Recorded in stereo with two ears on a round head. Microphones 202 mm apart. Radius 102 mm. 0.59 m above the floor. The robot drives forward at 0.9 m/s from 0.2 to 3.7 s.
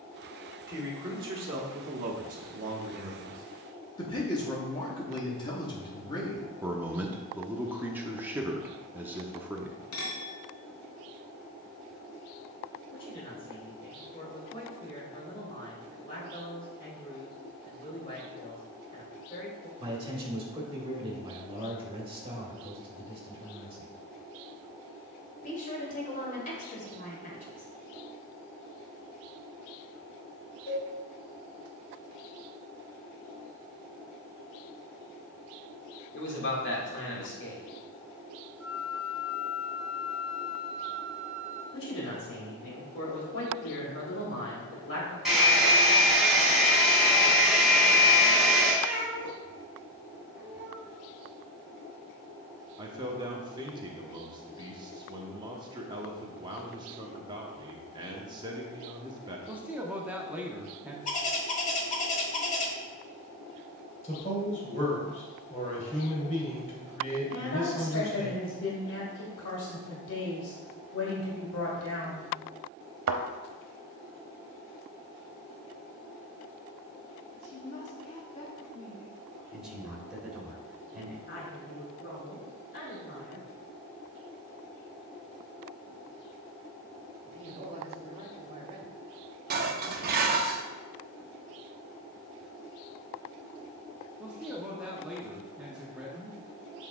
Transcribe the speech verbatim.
He recruits herself with the locust, along with Aerithus. The pig is remarkably intelligent and brave. For a moment, the little creature shivers, as if afraid. But she did not see anything, for it was quite clear in her little mind that black-bellows, kangaroos, and woolly wagtails had a very full... My attention was quickly riveted by a large red star close to the distant horizon. Be sure to take along an extra supply of matches. It was about that plan of escape. But she did not say anything, for it was quite clear in her little mind that black... I fell down fainting amongst the beasts when the monster elephant wound his trunk about me and, setting me on his back... We'll see about that later. And... Suppose words or a human being to create a misunderstanding. Has been at Kit Carson for days, waiting to be brought down. She must have that with me. And she knocked at the door. And I heard you would grovel and admire. Theodora has arrived in my record. We'll see about that later, answered Breton.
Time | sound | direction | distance
0.7 | a man speaking | 15° right (ahead or behind) | 1.8 m
4.0 | a man speaking | 20° left (ahead or behind) | 1.1 m
6.6 | a man speaking | 10° right (ahead or behind) | 0.7 m
9.9 | a clink | 65° left (ahead or behind) | 1.7 m
12.9 | a man speaking | 25° left (ahead or behind) | 3.5 m
19.8 | a man speaking | 25° right (ahead or behind) | 1.7 m
25.4 | a woman speaking | 40° left (ahead or behind) | 2 m
30.7 | a cowbell | 45° left (ahead or behind) | 2.5 m
36.1 | a man speaking | 55° left (ahead or behind) | 1.9 m
38.6 | a flute | 10° right (ahead or behind) | 1.4 m
41.7 | a man speaking | 60° left (ahead or behind) | 2 m
45.2 | a hair dryer | centre (ahead or behind) | 3 m
48.8 | a cat meowing | 10° right (ahead or behind) | 1.6 m
52.8 | a man speaking | 20° right (ahead or behind) | 0.9 m
59.5 | a man speaking | 5° right (ahead or behind) | 0.9 m
61.0 | a bird | 35° left (ahead or behind) | 1.1 m
64.0 | a man speaking | 30° left (ahead or behind) | 2 m
67.3 | a woman speaking | 65° left (ahead or behind) | 2.5 m
73.1 | a thud | 65° right (ahead or behind) | 0.7 m
77.3 | a woman speaking | 30° left (ahead or behind) | 1.7 m
79.5 | a man speaking | 5° right (ahead or behind) | 2 m
81.3 | a woman speaking | 45° left (ahead or behind) | 1.8 m
87.2 | a man speaking | 25° right (ahead or behind) | 1.6 m
89.5 | dishes clattering | 40° right (ahead or behind) | 0.6 m
94.2 | a man speaking | 5° right (ahead or behind) | 0.9 m